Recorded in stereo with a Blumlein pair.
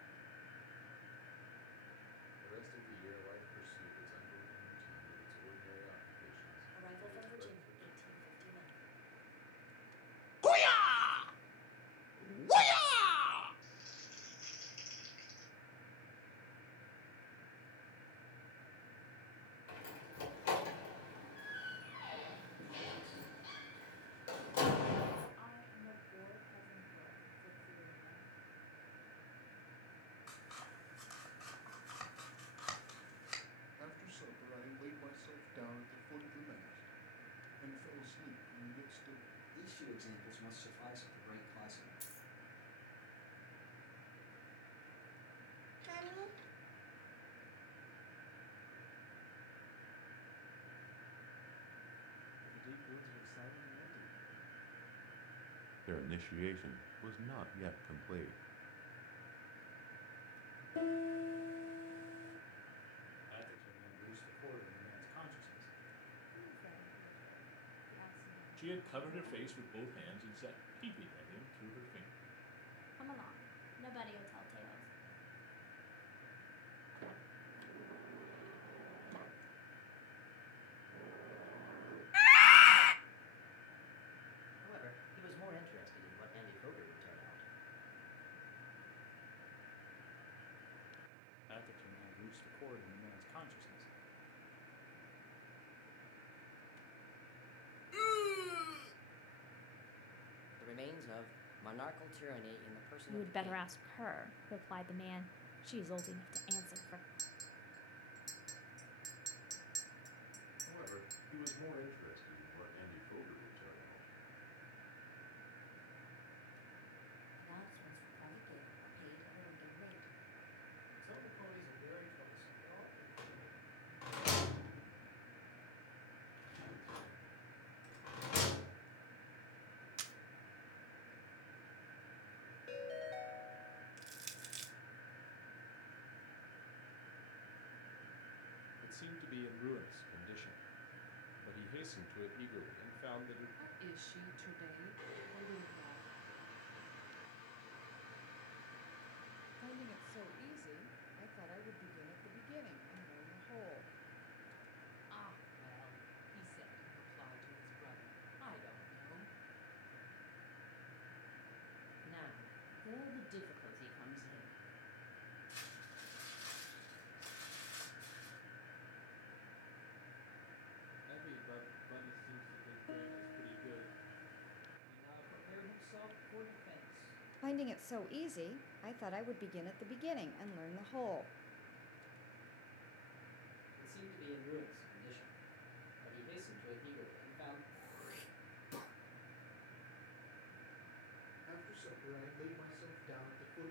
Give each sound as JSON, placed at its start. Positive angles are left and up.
{"t": 2.4, "sound": "a man speaking", "azimuth_deg": 40, "distance_m": 3.5}
{"t": 6.7, "sound": "a woman speaking", "azimuth_deg": 15, "distance_m": 2.5}
{"t": 10.4, "sound": "a shout", "azimuth_deg": 30, "distance_m": 0.9}
{"t": 13.6, "sound": "crumpling", "azimuth_deg": 45, "distance_m": 2.5}
{"t": 19.7, "sound": "a door slam", "azimuth_deg": 55, "distance_m": 2.5}
{"t": 25.4, "sound": "a woman speaking", "azimuth_deg": 35, "distance_m": 3.0}
{"t": 30.3, "sound": "scissors", "azimuth_deg": 10, "distance_m": 2.5}
{"t": 33.8, "sound": "a man speaking", "azimuth_deg": -35, "distance_m": 1.7}
{"t": 39.5, "sound": "a man speaking", "azimuth_deg": 40, "distance_m": 3.0}
{"t": 42.0, "sound": "a dropped coin", "azimuth_deg": 10, "distance_m": 2.5}
{"t": 45.8, "sound": "a child speaking", "azimuth_deg": -50, "distance_m": 0.7}
{"t": 52.5, "sound": "a man speaking", "azimuth_deg": 45, "distance_m": 1.6}
{"t": 55.9, "sound": "a man speaking", "azimuth_deg": -45, "distance_m": 0.6}
{"t": 60.8, "sound": "a piano", "azimuth_deg": 65, "distance_m": 1.7}
{"t": 63.3, "sound": "a man speaking", "azimuth_deg": 50, "distance_m": 2.5}
{"t": 66.3, "sound": "a woman speaking", "azimuth_deg": 70, "distance_m": 0.5}
{"t": 68.6, "sound": "a man speaking", "azimuth_deg": -5, "distance_m": 1.5}
{"t": 73.0, "sound": "a woman speaking", "azimuth_deg": 20, "distance_m": 1.6}
{"t": 77.0, "sound": "a sliding door", "azimuth_deg": -50, "distance_m": 0.8}
{"t": 82.1, "sound": "a scream", "azimuth_deg": 40, "distance_m": 0.6}
{"t": 84.6, "sound": "a man speaking", "azimuth_deg": 40, "distance_m": 1.8}
{"t": 91.5, "sound": "a man speaking", "azimuth_deg": 30, "distance_m": 1.1}
{"t": 97.9, "sound": "a scream", "azimuth_deg": 30, "distance_m": 1.1}
{"t": 100.6, "sound": "a man speaking", "azimuth_deg": 25, "distance_m": 1.0}
{"t": 103.1, "sound": "a woman speaking", "azimuth_deg": 20, "distance_m": 0.5}
{"t": 106.0, "sound": "a clink", "azimuth_deg": 5, "distance_m": 1.3}
{"t": 110.7, "sound": "a man speaking", "azimuth_deg": 65, "distance_m": 4.0}
{"t": 117.4, "sound": "a woman speaking", "azimuth_deg": 65, "distance_m": 1.5}
{"t": 121.0, "sound": "a man speaking", "azimuth_deg": 60, "distance_m": 5.0}
{"t": 123.2, "sound": "a rattle", "azimuth_deg": 40, "distance_m": 2.0}
{"t": 130.0, "sound": "a camera shutter", "azimuth_deg": -45, "distance_m": 0.6}
{"t": 132.7, "sound": "a ringtone", "azimuth_deg": 30, "distance_m": 1.7}
{"t": 134.0, "sound": "crushing", "azimuth_deg": -25, "distance_m": 0.7}
{"t": 138.8, "sound": "a man speaking", "azimuth_deg": 50, "distance_m": 0.9}
{"t": 143.6, "sound": "a woman speaking", "azimuth_deg": -50, "distance_m": 0.9}
{"t": 145.0, "sound": "a blender", "azimuth_deg": 50, "distance_m": 2.5}
{"t": 149.6, "sound": "a woman speaking", "azimuth_deg": 30, "distance_m": 0.9}
{"t": 155.1, "sound": "a woman speaking", "azimuth_deg": 25, "distance_m": 1.7}
{"t": 162.1, "sound": "a woman speaking", "azimuth_deg": 35, "distance_m": 1.3}
{"t": 165.5, "sound": "crumpling", "azimuth_deg": 70, "distance_m": 5.0}
{"t": 171.1, "sound": "a man speaking", "azimuth_deg": 50, "distance_m": 0.9}
{"t": 172.9, "sound": "a piano", "azimuth_deg": 50, "distance_m": 1.2}
{"t": 174.9, "sound": "a man speaking", "azimuth_deg": 55, "distance_m": 1.4}
{"t": 177.4, "sound": "a woman speaking", "azimuth_deg": 10, "distance_m": 0.6}
{"t": 183.8, "sound": "a man speaking", "azimuth_deg": 50, "distance_m": 3.0}
{"t": 187.7, "sound": "throat clearing", "azimuth_deg": 40, "distance_m": 2.5}
{"t": 191.5, "sound": "a man speaking", "azimuth_deg": 20, "distance_m": 2.5}